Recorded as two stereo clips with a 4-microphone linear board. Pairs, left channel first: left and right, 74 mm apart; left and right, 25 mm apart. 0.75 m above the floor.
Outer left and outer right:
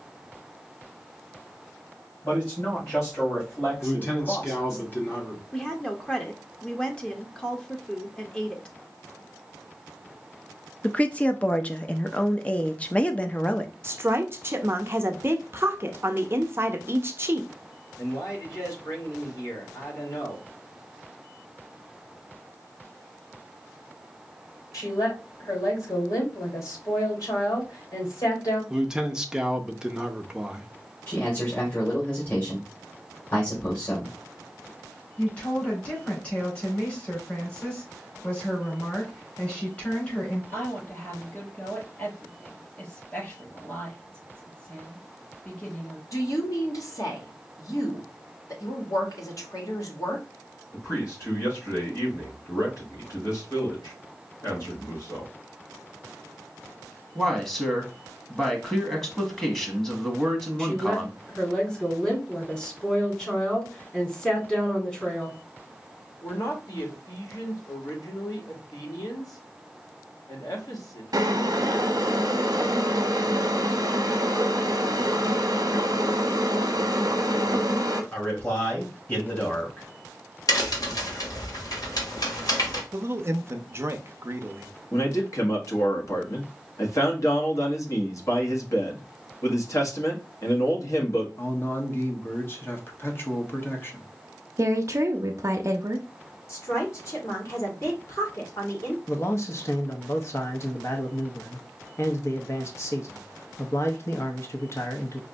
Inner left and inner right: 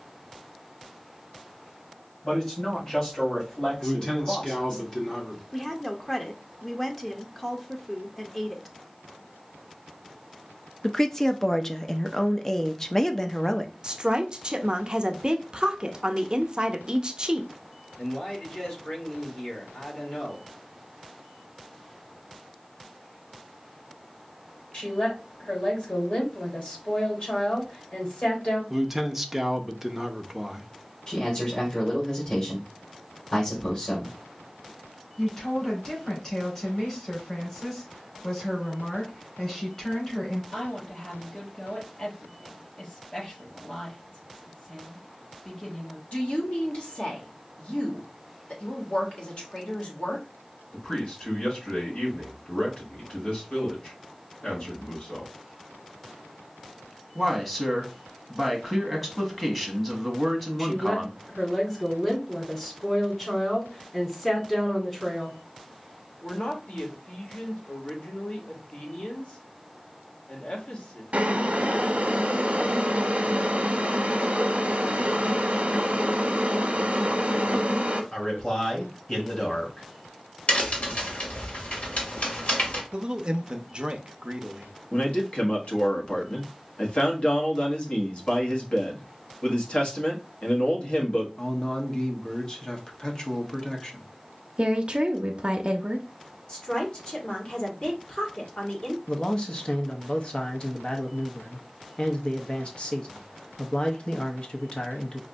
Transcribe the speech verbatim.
But it's not just a reflexive Lieutenant scowled but did not. We had no credit. We went in, called for food, and ate it. Lucrezia Borgia, in her own age, may have been heroic. Striped Chipmunk has a big pocket on the inside of each cheek. And why did you just bring me here? I don't know. She let her legs go limp like a spoiled child and sat down. The lieutenant scowled but did not reply. She answers after a little hesitation. I suppose so. You told a different tale to me, Sir Francis, was her remark as she turned her in. I want to have a good go at everything, especially the lions, said Sam, beginning of. Do you mean to say, you, that your work is a traitor's work? The priest who yesterday evening directed me to this village, answered Musso. Why, sir, by clear explications of the words in one she column. Let her legs go limp like a spoiled child and sat down on the trail. Were not the Ephesians originally Athenians? And Ephesus? I reply, in the dark. The little infant drank greedily. When I did come up to our apartment, I found Donald on his knees by his bed, with his testament and an old hymn book. All non-game birds should have perpetual protection. Very true, replied Edward. Striped Chipmunk has a big pocket on the in... was long sustained on both sides in the Battle of New Bern and the advanced season, obliged the armies to retire into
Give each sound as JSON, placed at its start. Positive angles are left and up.
{"t": 2.2, "sound": "a man speaking", "side_deg": 35, "distance_m": 4.0}
{"t": 3.8, "sound": "a man speaking", "side_deg": 30, "distance_m": 1.7}
{"t": 5.5, "sound": "a woman speaking", "side_deg": 15, "distance_m": 0.7}
{"t": 10.8, "sound": "a woman speaking", "side_deg": 20, "distance_m": 0.5}
{"t": 13.8, "sound": "a woman speaking", "side_deg": -35, "distance_m": 0.7}
{"t": 18.0, "sound": "a man speaking", "side_deg": 50, "distance_m": 3.0}
{"t": 24.7, "sound": "a woman speaking", "side_deg": 50, "distance_m": 3.0}
{"t": 28.7, "sound": "a man speaking", "side_deg": -10, "distance_m": 0.6}
{"t": 31.1, "sound": "a man speaking", "side_deg": 30, "distance_m": 2.5}
{"t": 35.2, "sound": "a woman speaking", "side_deg": 20, "distance_m": 3.0}
{"t": 40.5, "sound": "a woman speaking", "side_deg": 25, "distance_m": 4.0}
{"t": 46.1, "sound": "a woman speaking", "side_deg": 55, "distance_m": 1.6}
{"t": 50.7, "sound": "a man speaking", "side_deg": 50, "distance_m": 3.5}
{"t": 57.1, "sound": "a man speaking", "side_deg": 5, "distance_m": 1.3}
{"t": 60.6, "sound": "a woman speaking", "side_deg": 15, "distance_m": 2.0}
{"t": 66.2, "sound": "a man speaking", "side_deg": 65, "distance_m": 1.6}
{"t": 71.1, "sound": "boiling", "side_deg": -70, "distance_m": 0.9}
{"t": 78.1, "sound": "a man speaking", "side_deg": 25, "distance_m": 4.0}
{"t": 80.5, "sound": "a crack", "side_deg": 60, "distance_m": 1.5}
{"t": 82.9, "sound": "a man speaking", "side_deg": -35, "distance_m": 0.6}
{"t": 84.9, "sound": "a man speaking", "side_deg": 55, "distance_m": 1.4}
{"t": 91.4, "sound": "a man speaking", "side_deg": 35, "distance_m": 1.1}
{"t": 94.6, "sound": "a woman speaking", "side_deg": -45, "distance_m": 0.6}
{"t": 96.5, "sound": "a woman speaking", "side_deg": 45, "distance_m": 1.9}
{"t": 99.1, "sound": "a man speaking", "side_deg": 45, "distance_m": 0.8}